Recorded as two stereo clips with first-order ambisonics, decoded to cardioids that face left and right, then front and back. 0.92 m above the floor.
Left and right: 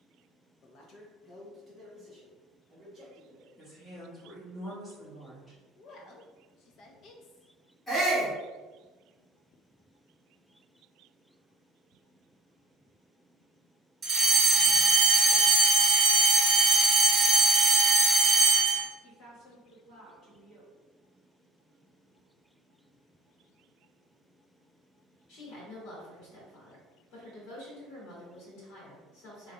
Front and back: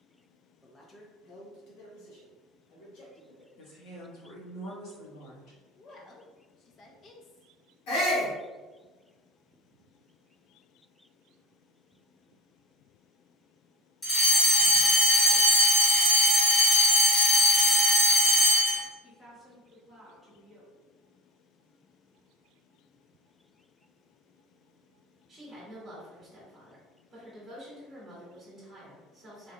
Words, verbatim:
The latter held to their position and rejected the bid. His hands were enormously large. Well, she said, it's... Hey! He fastened the plow to the yoke. She had no love for her stepfather, but her devotion to her mother was entire, self-sacrificing.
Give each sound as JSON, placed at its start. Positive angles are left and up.
{"t": 0.6, "sound": "a man speaking", "azimuth_deg": 80, "distance_m": 0.6}
{"t": 3.6, "sound": "a woman speaking", "azimuth_deg": 20, "distance_m": 1.3}
{"t": 5.8, "sound": "a woman speaking", "azimuth_deg": 50, "distance_m": 0.5}
{"t": 7.9, "sound": "a shout", "azimuth_deg": 10, "distance_m": 1.9}
{"t": 14.0, "sound": "a fire alarm", "azimuth_deg": -40, "distance_m": 1.2}
{"t": 19.0, "sound": "a woman speaking", "azimuth_deg": 80, "distance_m": 1.1}
{"t": 25.3, "sound": "a woman speaking", "azimuth_deg": 100, "distance_m": 1.6}